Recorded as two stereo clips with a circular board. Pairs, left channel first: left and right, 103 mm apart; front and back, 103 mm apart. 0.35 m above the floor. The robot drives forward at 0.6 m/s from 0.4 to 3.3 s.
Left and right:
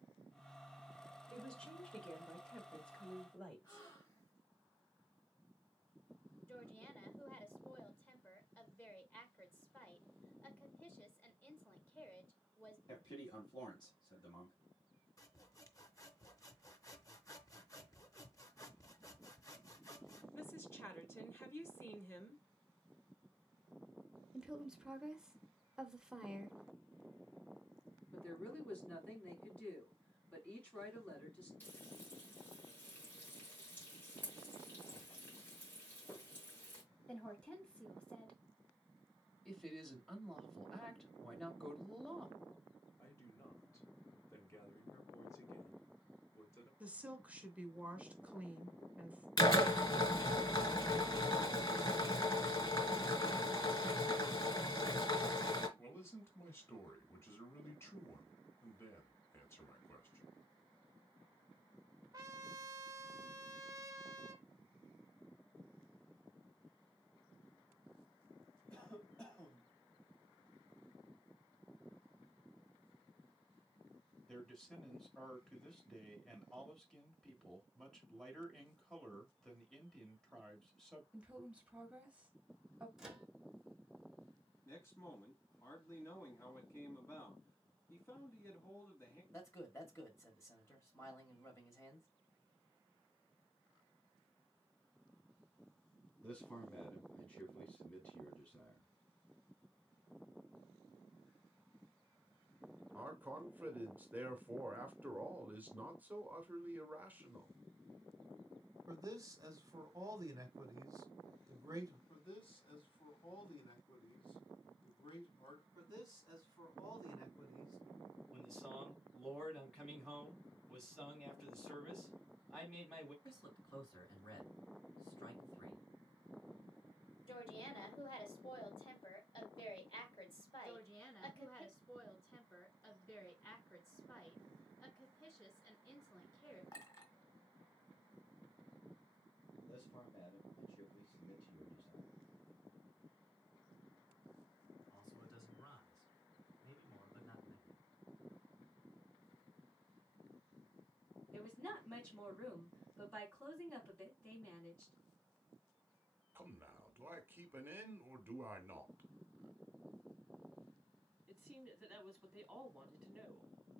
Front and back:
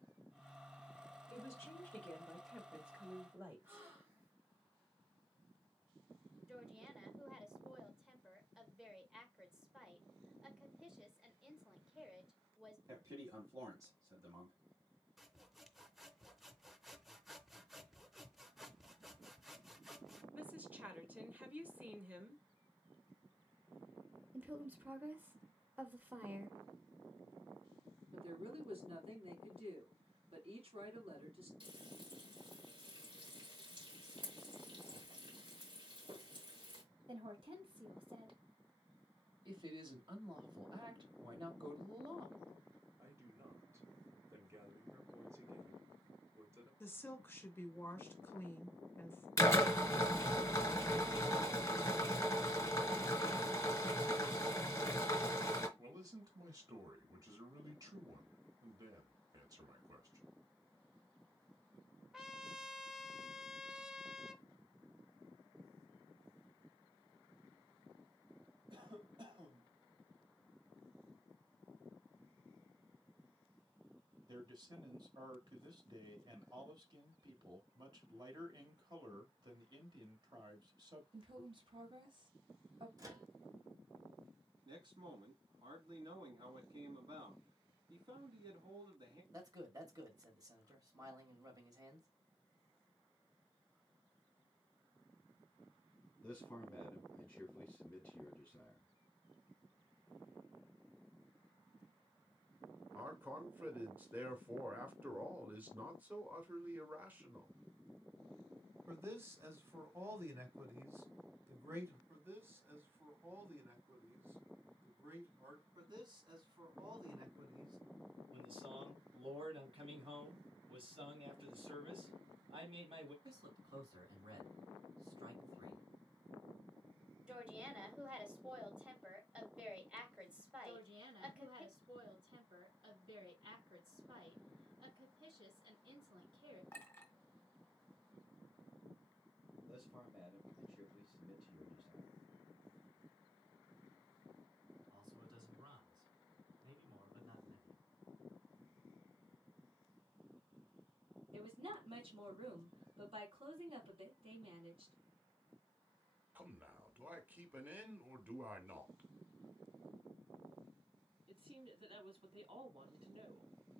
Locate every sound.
1.3 s a woman speaking: 15° left, 1.5 m; by 3.9 s 160° left, 1.4 m
3.6 s a gasp: 120° left, 1.8 m
6.5 s a woman speaking: 105° left, 1.1 m
12.9 s a man speaking: 125° left, 2 m
15.2 s sawing: 95° left, 0.6 m
20.3 s a woman speaking: 125° left, 0.9 m
24.3 s a woman speaking: 160° right, 0.8 m
28.1 s a woman speaking: 165° left, 2.5 m
31.6 s frying: 160° left, 2.5 m
37.1 s a woman speaking: 165° left, 1.9 m
39.5 s a woman speaking: 175° left, 1.4 m
43.0 s a man speaking: 135° left, 1.6 m
46.8 s a woman speaking: 35° right, 0.9 m
49.4 s a drill: 55° left, 1.0 m
55.8 s a man speaking: 145° left, 1.1 m
62.1 s a trumpet: 100° right, 0.8 m
68.7 s a cough: 165° left, 1.9 m
74.3 s a man speaking: 170° left, 1.5 m
81.1 s a woman speaking: 165° right, 1.7 m
83.0 s a microwave: 175° right, 1.3 m
84.7 s a man speaking: 145° left, 3 m
89.3 s a man speaking: 145° left, 1.8 m
96.2 s a man speaking: 45° left, 1.3 m
103.0 s a man speaking: 135° right, 1.1 m
108.9 s a man speaking: 125° right, 1.3 m
112.1 s a man speaking: 115° left, 1.8 m
115.8 s a man speaking: 145° left, 3.5 m
118.3 s a man speaking: 175° left, 3 m
123.2 s a man speaking: 145° left, 3.5 m
127.3 s a woman speaking: 105° left, 2 m
130.6 s a woman speaking: 150° left, 3 m
136.7 s a clink: 55° left, 1.0 m
139.7 s a man speaking: 105° left, 1.2 m
144.9 s a man speaking: 145° left, 3.5 m
151.3 s a woman speaking: 165° left, 2.5 m
156.3 s a man speaking: 130° right, 0.9 m
161.3 s a woman speaking: 175° right, 2.5 m